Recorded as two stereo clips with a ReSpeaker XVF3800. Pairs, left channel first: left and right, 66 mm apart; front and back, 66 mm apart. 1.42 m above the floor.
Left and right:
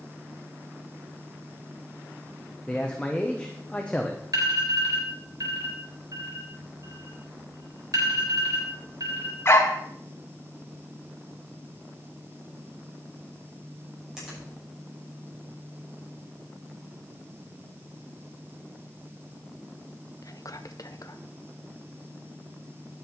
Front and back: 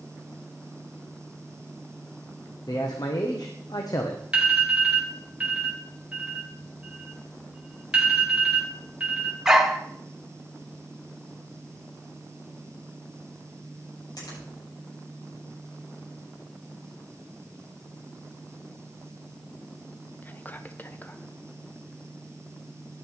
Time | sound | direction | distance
2.7 | a man speaking | 15° left | 1.0 m
4.3 | an alarm | 105° right | 4 m
9.4 | a dog barking | 100° left | 1.2 m
14.2 | a finger snap | 5° right | 6.5 m
20.2 | whispering | 60° left | 0.9 m